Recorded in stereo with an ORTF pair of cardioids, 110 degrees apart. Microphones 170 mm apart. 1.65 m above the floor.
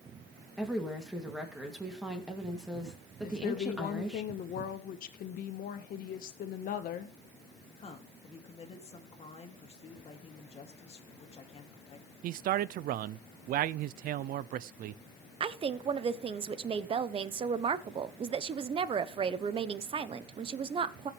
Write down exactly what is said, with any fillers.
everywhere through the records we find evidences that the ancient Irish... one thing in the world which can be more hideous than another. Huh. Have you committed some crime pursued by human justice for which I can't protect? He started to run, wagging his tail more briskly. I think one of the things which made Belvane so remarkable was that she was never afraid of remaining silent when she was not qu-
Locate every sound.
0.6 s a woman speaking: 5° right, 2.5 m
3.2 s a woman speaking: 60° left, 1.2 m
7.8 s a woman speaking: 35° left, 2.5 m
12.2 s a man speaking: 60° right, 0.5 m
15.4 s a woman speaking: 35° right, 0.9 m